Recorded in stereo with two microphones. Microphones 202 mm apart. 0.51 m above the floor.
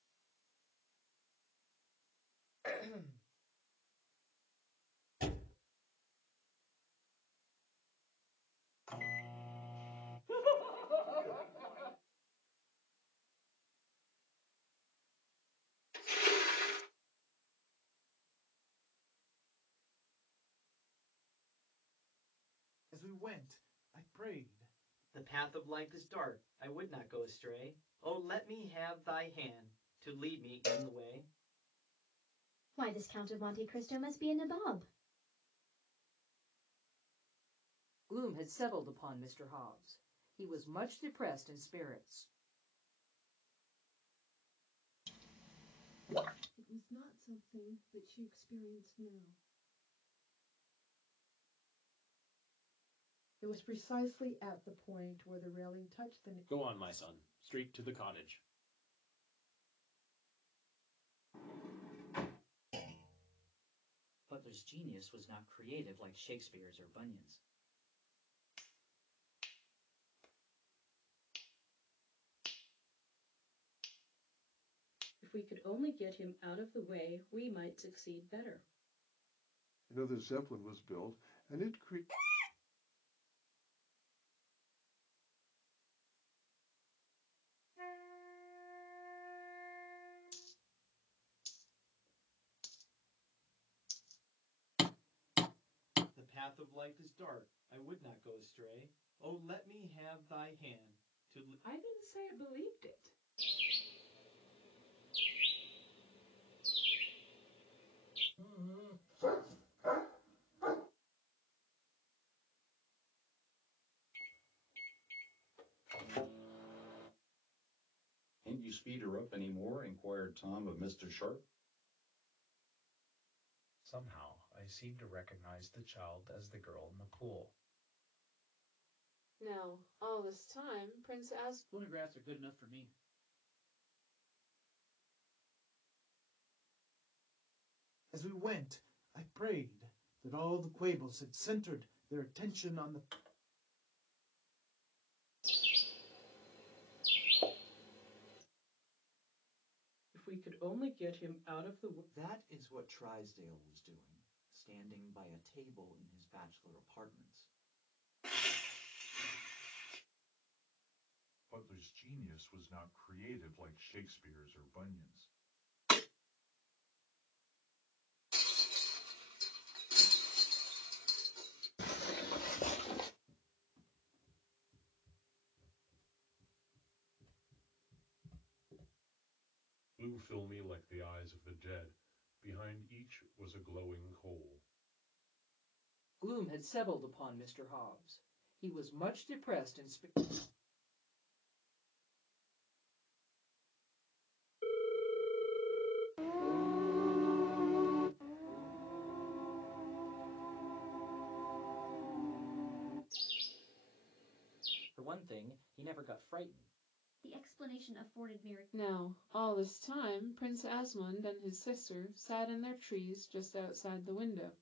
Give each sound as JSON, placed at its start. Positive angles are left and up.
{"t": 2.6, "sound": "throat clearing", "side_deg": 0, "distance_m": 1.9}
{"t": 5.2, "sound": "a door slam", "side_deg": -45, "distance_m": 1.4}
{"t": 8.9, "sound": "a microwave", "side_deg": 5, "distance_m": 0.5}
{"t": 10.3, "sound": "laughter", "side_deg": 15, "distance_m": 0.8}
{"t": 15.9, "sound": "crushing", "side_deg": 45, "distance_m": 1.0}
{"t": 22.9, "sound": "a man speaking", "side_deg": -10, "distance_m": 1.0}
{"t": 25.1, "sound": "a man speaking", "side_deg": 10, "distance_m": 2.0}
{"t": 30.6, "sound": "a cowbell", "side_deg": 55, "distance_m": 0.6}
{"t": 32.8, "sound": "a woman speaking", "side_deg": 20, "distance_m": 1.6}
{"t": 38.1, "sound": "a woman speaking", "side_deg": -15, "distance_m": 0.7}
{"t": 45.1, "sound": "a pop", "side_deg": -5, "distance_m": 1.1}
{"t": 46.6, "sound": "a woman speaking", "side_deg": 60, "distance_m": 2.0}
{"t": 53.4, "sound": "a woman speaking", "side_deg": 30, "distance_m": 1.4}
{"t": 56.5, "sound": "a man speaking", "side_deg": 25, "distance_m": 0.7}
{"t": 61.3, "sound": "a sliding door", "side_deg": 10, "distance_m": 1.9}
{"t": 62.7, "sound": "a clunk", "side_deg": -40, "distance_m": 0.8}
{"t": 64.3, "sound": "a man speaking", "side_deg": -30, "distance_m": 1.3}
{"t": 68.6, "sound": "a finger snap", "side_deg": 5, "distance_m": 0.6}
{"t": 75.2, "sound": "a woman speaking", "side_deg": 55, "distance_m": 1.1}
{"t": 79.9, "sound": "a man speaking", "side_deg": 15, "distance_m": 0.7}
{"t": 82.1, "sound": "a baby crying", "side_deg": 40, "distance_m": 1.2}
{"t": 87.8, "sound": "a flute", "side_deg": -50, "distance_m": 1.3}
{"t": 90.3, "sound": "a dropped coin", "side_deg": 30, "distance_m": 0.7}
{"t": 94.8, "sound": "hammering", "side_deg": -5, "distance_m": 0.8}
{"t": 96.2, "sound": "a man speaking", "side_deg": -30, "distance_m": 1.3}
{"t": 101.6, "sound": "a woman speaking", "side_deg": 50, "distance_m": 1.9}
{"t": 103.4, "sound": "a bird", "side_deg": 30, "distance_m": 1.0}
{"t": 108.4, "sound": "a dog barking", "side_deg": 0, "distance_m": 1.8}
{"t": 114.1, "sound": "a microwave", "side_deg": 10, "distance_m": 1.2}
{"t": 116.1, "sound": "a thud", "side_deg": 40, "distance_m": 1.2}
{"t": 118.5, "sound": "a man speaking", "side_deg": 10, "distance_m": 1.7}
{"t": 123.8, "sound": "a man speaking", "side_deg": 5, "distance_m": 2.0}
{"t": 129.4, "sound": "a woman speaking", "side_deg": -15, "distance_m": 1.7}
{"t": 131.7, "sound": "a man speaking", "side_deg": -20, "distance_m": 1.2}
{"t": 138.1, "sound": "a man speaking", "side_deg": -20, "distance_m": 0.9}
{"t": 143.1, "sound": "dishes clattering", "side_deg": -5, "distance_m": 1.4}
{"t": 145.4, "sound": "a bird", "side_deg": 10, "distance_m": 0.8}
{"t": 147.4, "sound": "a pop", "side_deg": -5, "distance_m": 0.8}
{"t": 150.1, "sound": "a woman speaking", "side_deg": -5, "distance_m": 1.6}
{"t": 152.1, "sound": "a man speaking", "side_deg": -15, "distance_m": 1.2}
{"t": 158.2, "sound": "laughter", "side_deg": 5, "distance_m": 0.8}
{"t": 161.5, "sound": "a man speaking", "side_deg": 10, "distance_m": 1.9}
{"t": 165.9, "sound": "breaking glass", "side_deg": 5, "distance_m": 1.8}
{"t": 168.3, "sound": "a rattle", "side_deg": -25, "distance_m": 1.0}
{"t": 171.8, "sound": "footsteps", "side_deg": 65, "distance_m": 1.0}
{"t": 173.3, "sound": "a cupboard door", "side_deg": -25, "distance_m": 0.8}
{"t": 180.0, "sound": "a man speaking", "side_deg": 5, "distance_m": 2.0}
{"t": 186.2, "sound": "a woman speaking", "side_deg": 30, "distance_m": 1.1}
{"t": 190.2, "sound": "writing", "side_deg": -10, "distance_m": 0.9}
{"t": 194.6, "sound": "a ringtone", "side_deg": 35, "distance_m": 0.9}
{"t": 196.2, "sound": "singing", "side_deg": 0, "distance_m": 0.6}
{"t": 198.2, "sound": "singing", "side_deg": 10, "distance_m": 1.1}
{"t": 203.1, "sound": "a bird", "side_deg": 50, "distance_m": 1.2}
{"t": 205.0, "sound": "a man speaking", "side_deg": -20, "distance_m": 0.7}
{"t": 207.2, "sound": "a woman speaking", "side_deg": -5, "distance_m": 1.4}
{"t": 208.7, "sound": "a woman speaking", "side_deg": 25, "distance_m": 0.7}